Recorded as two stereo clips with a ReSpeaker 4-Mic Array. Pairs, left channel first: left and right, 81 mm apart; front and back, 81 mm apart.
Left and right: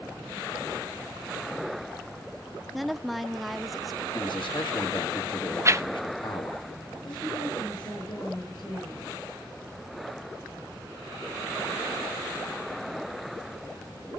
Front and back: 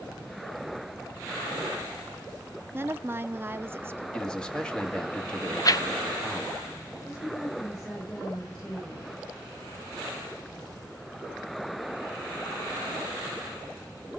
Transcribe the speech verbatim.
None of mine when I was at school. It was especially bad because it was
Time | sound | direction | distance
2.7 | a woman speaking | straight behind | 0.5 m
4.1 | a man speaking | 80° left | 1.8 m
5.7 | a whoosh | 40° right | 0.6 m
7.0 | a woman speaking | 85° left | 8 m